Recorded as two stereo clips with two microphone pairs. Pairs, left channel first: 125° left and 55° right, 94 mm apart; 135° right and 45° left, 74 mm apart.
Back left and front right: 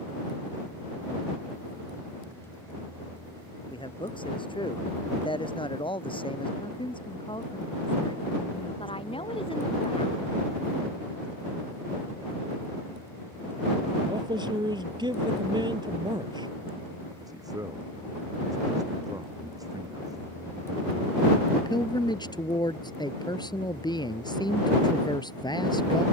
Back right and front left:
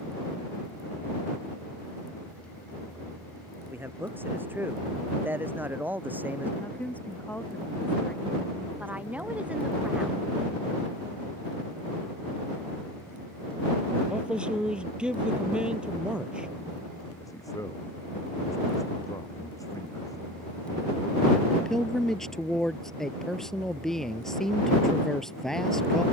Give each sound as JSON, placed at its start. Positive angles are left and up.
{"t": 3.7, "sound": "a man speaking", "azimuth_deg": 100}
{"t": 6.6, "sound": "a woman speaking", "azimuth_deg": 155}
{"t": 8.8, "sound": "a woman speaking", "azimuth_deg": 115}
{"t": 14.1, "sound": "a man speaking", "azimuth_deg": -30}
{"t": 17.2, "sound": "a man speaking", "azimuth_deg": -100}
{"t": 21.5, "sound": "a woman speaking", "azimuth_deg": 140}